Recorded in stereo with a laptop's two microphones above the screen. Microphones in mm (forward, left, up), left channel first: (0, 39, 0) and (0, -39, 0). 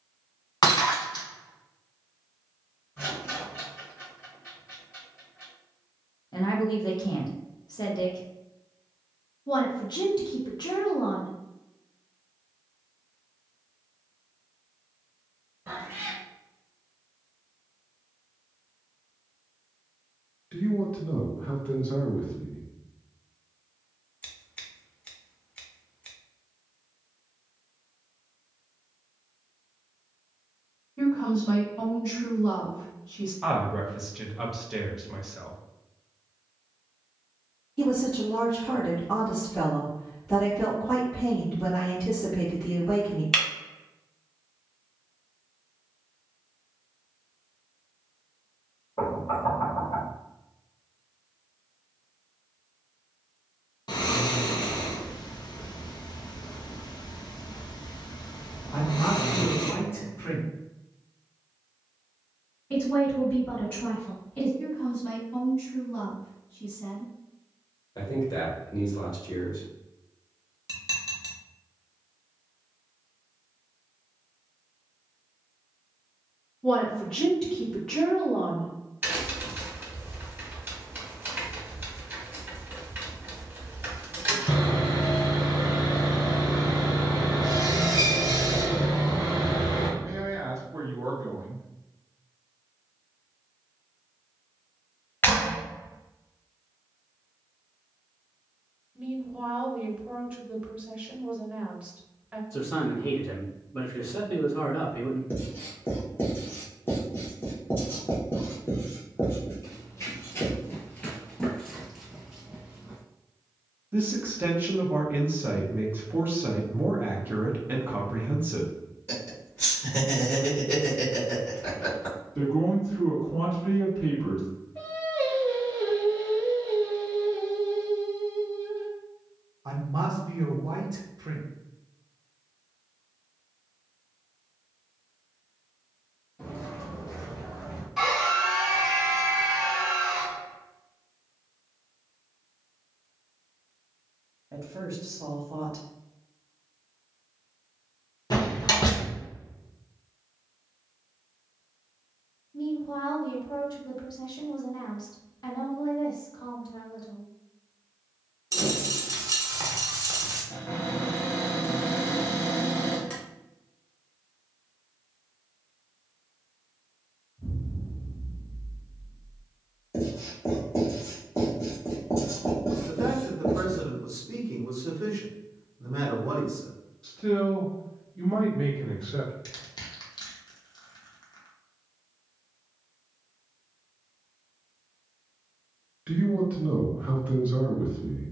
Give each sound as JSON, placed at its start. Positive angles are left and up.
{"t": 0.6, "sound": "breaking glass", "side_deg": 65, "distance_m": 1.4}
{"t": 3.0, "sound": "a rattle", "side_deg": 30, "distance_m": 1.5}
{"t": 6.3, "sound": "a woman speaking", "side_deg": 65, "distance_m": 0.6}
{"t": 9.5, "sound": "a woman speaking", "side_deg": 70, "distance_m": 0.6}
{"t": 15.7, "sound": "a cat meowing", "side_deg": -30, "distance_m": 1.0}
{"t": 20.5, "sound": "a man speaking", "side_deg": 15, "distance_m": 0.7}
{"t": 24.2, "sound": "scissors", "side_deg": 15, "distance_m": 0.6}
{"t": 31.0, "sound": "a woman speaking", "side_deg": 15, "distance_m": 1.2}
{"t": 33.4, "sound": "a man speaking", "side_deg": -5, "distance_m": 0.5}
{"t": 37.8, "sound": "a woman speaking", "side_deg": 5, "distance_m": 1.3}
{"t": 43.3, "sound": "breaking glass", "side_deg": 5, "distance_m": 0.6}
{"t": 49.0, "sound": "knocking", "side_deg": 65, "distance_m": 1.2}
{"t": 53.9, "sound": "snoring", "side_deg": 75, "distance_m": 0.5}
{"t": 58.7, "sound": "a man speaking", "side_deg": 35, "distance_m": 1.1}
{"t": 62.7, "sound": "a woman speaking", "side_deg": 30, "distance_m": 1.6}
{"t": 64.6, "sound": "a woman speaking", "side_deg": 25, "distance_m": 1.7}
{"t": 68.0, "sound": "a man speaking", "side_deg": 60, "distance_m": 1.3}
{"t": 70.7, "sound": "dishes clattering", "side_deg": -55, "distance_m": 0.7}
{"t": 76.6, "sound": "a woman speaking", "side_deg": 5, "distance_m": 1.1}
{"t": 79.0, "sound": "a crack", "side_deg": -25, "distance_m": 1.0}
{"t": 84.5, "sound": "sawing", "side_deg": 65, "distance_m": 1.5}
{"t": 90.0, "sound": "a man speaking", "side_deg": -40, "distance_m": 0.6}
{"t": 95.2, "sound": "a clap", "side_deg": 30, "distance_m": 0.5}
{"t": 99.0, "sound": "a woman speaking", "side_deg": -15, "distance_m": 0.9}
{"t": 102.5, "sound": "a man speaking", "side_deg": 30, "distance_m": 1.1}
{"t": 105.3, "sound": "writing", "side_deg": 30, "distance_m": 1.0}
{"t": 109.6, "sound": "running footsteps", "side_deg": 45, "distance_m": 1.3}
{"t": 113.9, "sound": "a man speaking", "side_deg": -30, "distance_m": 0.6}
{"t": 119.1, "sound": "laughter", "side_deg": 30, "distance_m": 1.5}
{"t": 122.3, "sound": "a man speaking", "side_deg": 10, "distance_m": 1.5}
{"t": 124.8, "sound": "singing", "side_deg": 25, "distance_m": 1.5}
{"t": 129.7, "sound": "a man speaking", "side_deg": -60, "distance_m": 0.7}
{"t": 136.4, "sound": "footsteps", "side_deg": 20, "distance_m": 1.1}
{"t": 138.0, "sound": "a scream", "side_deg": -5, "distance_m": 1.0}
{"t": 144.5, "sound": "a woman speaking", "side_deg": -40, "distance_m": 0.8}
{"t": 148.3, "sound": "a door slam", "side_deg": 60, "distance_m": 0.8}
{"t": 152.5, "sound": "a woman speaking", "side_deg": 65, "distance_m": 0.7}
{"t": 158.5, "sound": "a dropped coin", "side_deg": -50, "distance_m": 0.7}
{"t": 160.5, "sound": "a cupboard door", "side_deg": 35, "distance_m": 0.7}
{"t": 163.1, "sound": "tapping", "side_deg": 15, "distance_m": 0.8}
{"t": 167.4, "sound": "an explosion", "side_deg": 10, "distance_m": 0.8}
{"t": 169.9, "sound": "writing", "side_deg": 35, "distance_m": 1.0}
{"t": 172.9, "sound": "a man speaking", "side_deg": -45, "distance_m": 0.8}
{"t": 177.0, "sound": "a man speaking", "side_deg": 10, "distance_m": 1.3}
{"t": 179.4, "sound": "crushing", "side_deg": 65, "distance_m": 0.7}
{"t": 186.1, "sound": "a man speaking", "side_deg": -20, "distance_m": 0.7}